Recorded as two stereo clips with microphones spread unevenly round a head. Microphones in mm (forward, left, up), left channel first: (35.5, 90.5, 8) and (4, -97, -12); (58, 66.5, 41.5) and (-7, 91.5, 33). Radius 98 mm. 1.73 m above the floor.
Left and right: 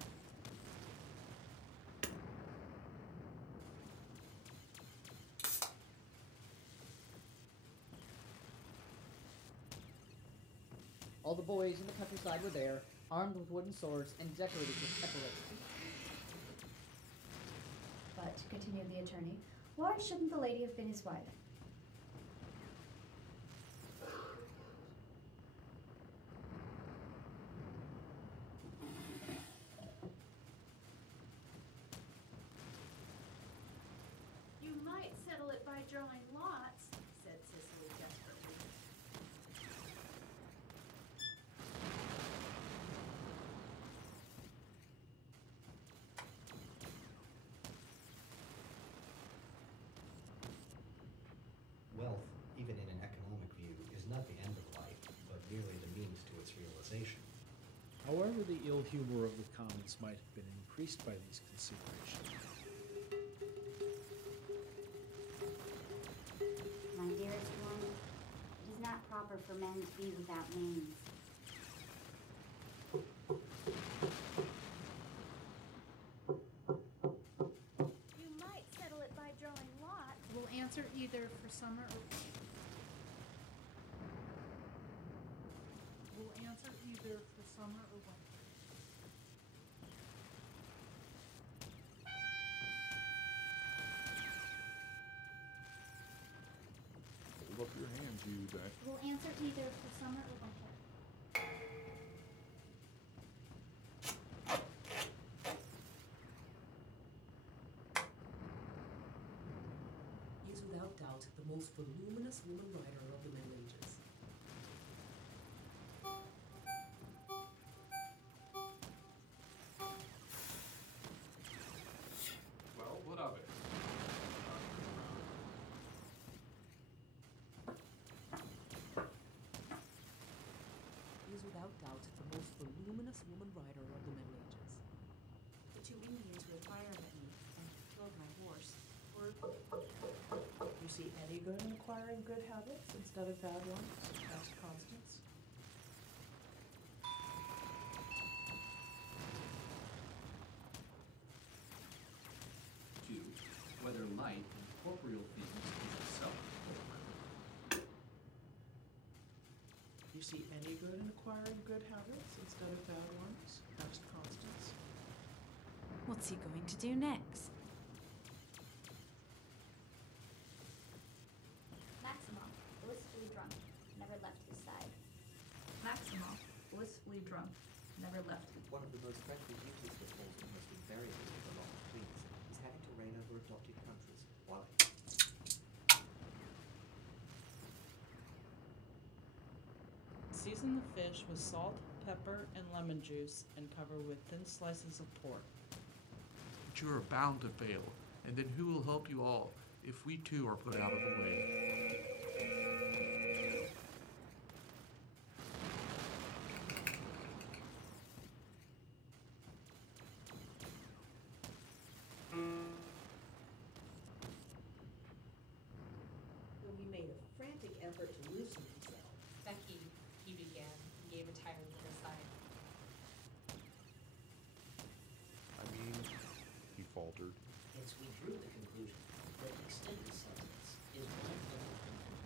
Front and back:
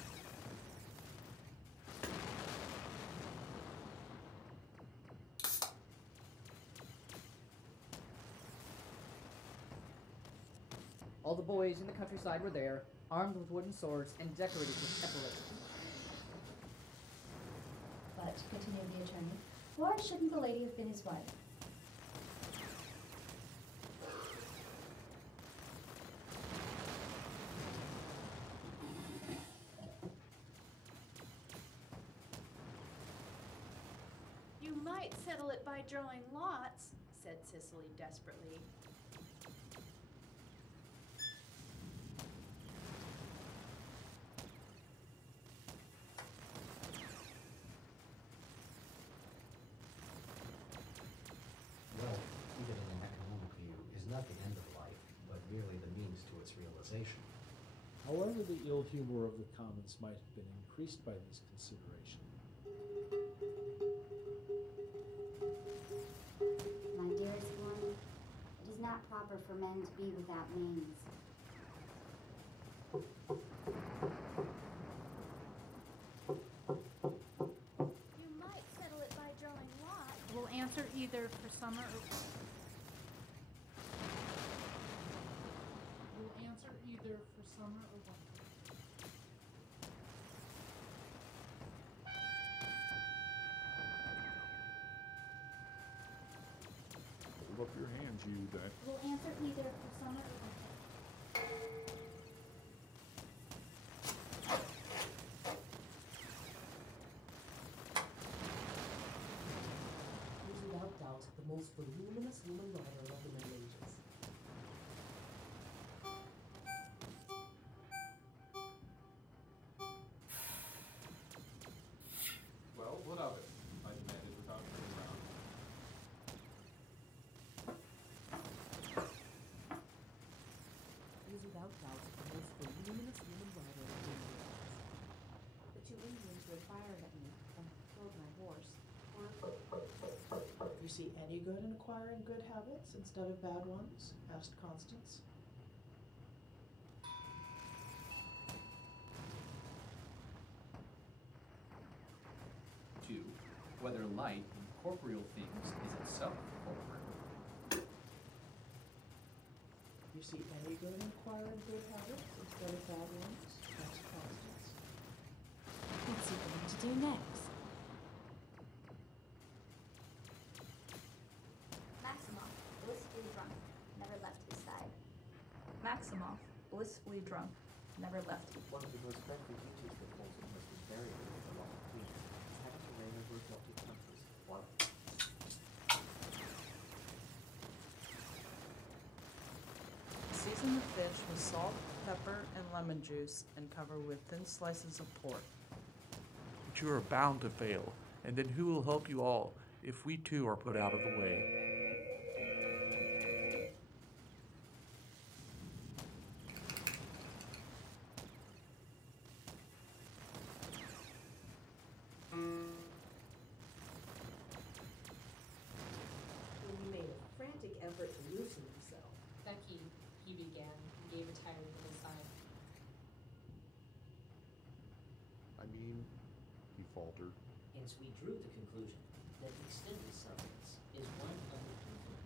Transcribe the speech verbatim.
All the boys in the countryside were there, armed with wooden swords and decorated with epaulets. But, continued the attorney, why shouldn't the lady have been his wife? You might settle it by drawing lots, said Cicely desperately. Well, even in an economic view, is not the end of life, but merely the means to its realization. However, the ill humor of the commons might have been increased by these considerations. My dearest one, it is not proper for men to be without means. You might settle it by drawing lots. We'll answer either for summer or... We'll answer either for summer or winter. Hold up your hands, you that. We'll answer either for summer or winter. He is without doubt the most voluminous woman writer of the Middle Ages. Well, what of it? Is without doubt the most voluminous woman writer of the Middle Ages. The two Indians were fired at me and killed my horse. You see any good in acquiring good habits instead of bad ones? Asked Constance. Two, whether light in corporeal things is itself corporeal. You see any good in acquiring good habits instead of bad ones? Asked Constance. What's he going to do next? Maximov, blissfully drunk, never left his side. Maximov, blissfully drunk, never left his side. One of the most friendly duties that falls almost invariably to the lot of kings is having to reign over exotic countries. One. Season the fish with salt, pepper, and lemon juice and cover with thin slices of pork. But you are bound to fail, and then who will help you all if we too are put out of the way? When he made a frantic effort to loosen himself, Becky, he began, he gave a tired little sigh. I mean, he faltered. Hence we drew the conclusion that extended silence is one of the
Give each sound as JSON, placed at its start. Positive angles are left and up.
{"t": 2.0, "sound": "hammering", "azimuth_deg": -70, "distance_m": 1.1}
{"t": 5.4, "sound": "a pop", "azimuth_deg": 5, "distance_m": 2.5}
{"t": 11.2, "sound": "a man speaking", "azimuth_deg": 15, "distance_m": 0.6}
{"t": 14.5, "sound": "a zipper", "azimuth_deg": 0, "distance_m": 4.0}
{"t": 18.2, "sound": "a woman speaking", "azimuth_deg": -25, "distance_m": 2.5}
{"t": 23.9, "sound": "a cough", "azimuth_deg": 155, "distance_m": 2.0}
{"t": 28.6, "sound": "a drawer", "azimuth_deg": 130, "distance_m": 1.3}
{"t": 34.6, "sound": "a woman speaking", "azimuth_deg": 65, "distance_m": 1.9}
{"t": 41.2, "sound": "a violin", "azimuth_deg": 15, "distance_m": 1.9}
{"t": 46.2, "sound": "tapping", "azimuth_deg": -10, "distance_m": 3.5}
{"t": 51.9, "sound": "a man speaking", "azimuth_deg": -45, "distance_m": 3.0}
{"t": 58.0, "sound": "a man speaking", "azimuth_deg": -55, "distance_m": 0.6}
{"t": 62.6, "sound": "dishes clattering", "azimuth_deg": -130, "distance_m": 1.2}
{"t": 66.9, "sound": "a woman speaking", "azimuth_deg": -5, "distance_m": 3.0}
{"t": 72.9, "sound": "knocking", "azimuth_deg": -110, "distance_m": 0.6}
{"t": 78.2, "sound": "a woman speaking", "azimuth_deg": 5, "distance_m": 1.0}
{"t": 80.3, "sound": "a woman speaking", "azimuth_deg": 90, "distance_m": 0.8}
{"t": 82.1, "sound": "a gunshot", "azimuth_deg": 125, "distance_m": 0.9}
{"t": 86.1, "sound": "a woman speaking", "azimuth_deg": 180, "distance_m": 1.5}
{"t": 92.0, "sound": "a trumpet", "azimuth_deg": -170, "distance_m": 2.0}
{"t": 97.4, "sound": "a man speaking", "azimuth_deg": 10, "distance_m": 0.6}
{"t": 98.8, "sound": "a woman speaking", "azimuth_deg": -45, "distance_m": 1.2}
{"t": 101.3, "sound": "dishes clattering", "azimuth_deg": -10, "distance_m": 2.5}
{"t": 104.0, "sound": "tape being pulled", "azimuth_deg": -10, "distance_m": 3.0}
{"t": 108.0, "sound": "tapping", "azimuth_deg": 170, "distance_m": 1.2}
{"t": 110.4, "sound": "a woman speaking", "azimuth_deg": -140, "distance_m": 1.7}
{"t": 116.0, "sound": "a ringtone", "azimuth_deg": 20, "distance_m": 0.9}
{"t": 120.3, "sound": "a whoosh", "azimuth_deg": 90, "distance_m": 1.0}
{"t": 122.8, "sound": "a man speaking", "azimuth_deg": 5, "distance_m": 3.5}
{"t": 127.7, "sound": "footsteps", "azimuth_deg": 0, "distance_m": 2.5}
{"t": 131.3, "sound": "a woman speaking", "azimuth_deg": 140, "distance_m": 0.5}
{"t": 135.8, "sound": "a woman speaking", "azimuth_deg": -120, "distance_m": 1.4}
{"t": 139.4, "sound": "knocking", "azimuth_deg": 0, "distance_m": 3.5}
{"t": 140.8, "sound": "a woman speaking", "azimuth_deg": -20, "distance_m": 1.8}
{"t": 147.0, "sound": "a doorbell", "azimuth_deg": -170, "distance_m": 2.5}
{"t": 153.0, "sound": "a man speaking", "azimuth_deg": 90, "distance_m": 2.5}
{"t": 157.7, "sound": "hammering", "azimuth_deg": -10, "distance_m": 3.5}
{"t": 160.1, "sound": "a woman speaking", "azimuth_deg": -80, "distance_m": 1.6}
{"t": 166.1, "sound": "a woman speaking", "azimuth_deg": -10, "distance_m": 0.9}
{"t": 172.0, "sound": "a woman speaking", "azimuth_deg": 15, "distance_m": 2.5}
{"t": 175.8, "sound": "a woman speaking", "azimuth_deg": 110, "distance_m": 1.6}
{"t": 178.7, "sound": "a man speaking", "azimuth_deg": -45, "distance_m": 2.0}
{"t": 184.8, "sound": "a splash", "azimuth_deg": -85, "distance_m": 0.6}
{"t": 190.3, "sound": "a woman speaking", "azimuth_deg": 25, "distance_m": 1.1}
{"t": 196.7, "sound": "a woman speaking", "azimuth_deg": 95, "distance_m": 0.7}
{"t": 200.7, "sound": "an alarm", "azimuth_deg": -170, "distance_m": 1.4}
{"t": 206.5, "sound": "a rattle", "azimuth_deg": 160, "distance_m": 1.0}
{"t": 212.3, "sound": "a piano", "azimuth_deg": 5, "distance_m": 1.2}
{"t": 216.6, "sound": "a woman speaking", "azimuth_deg": 25, "distance_m": 2.5}
{"t": 219.4, "sound": "a woman speaking", "azimuth_deg": -5, "distance_m": 3.5}
{"t": 225.6, "sound": "a man speaking", "azimuth_deg": -45, "distance_m": 0.5}
{"t": 227.7, "sound": "a man speaking", "azimuth_deg": -60, "distance_m": 3.5}